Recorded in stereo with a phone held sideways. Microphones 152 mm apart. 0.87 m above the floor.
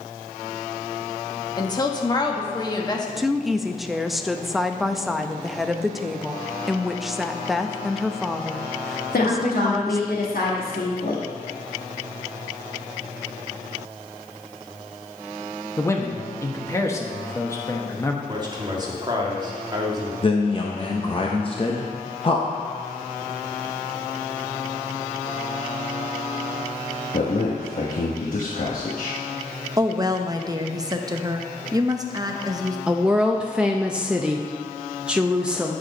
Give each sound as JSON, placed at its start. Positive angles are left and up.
{"t": 1.6, "sound": "a woman speaking", "side_deg": 25, "distance_m": 1.1}
{"t": 3.2, "sound": "a woman speaking", "side_deg": 0, "distance_m": 0.5}
{"t": 9.1, "sound": "a woman speaking", "side_deg": 75, "distance_m": 1.4}
{"t": 15.8, "sound": "a man speaking", "side_deg": 20, "distance_m": 1.1}
{"t": 18.3, "sound": "a man speaking", "side_deg": -25, "distance_m": 1.6}
{"t": 20.2, "sound": "a man speaking", "side_deg": 35, "distance_m": 0.8}
{"t": 27.1, "sound": "a man speaking", "side_deg": 65, "distance_m": 1.1}
{"t": 29.8, "sound": "a woman speaking", "side_deg": -25, "distance_m": 0.7}
{"t": 32.9, "sound": "a woman speaking", "side_deg": -5, "distance_m": 0.5}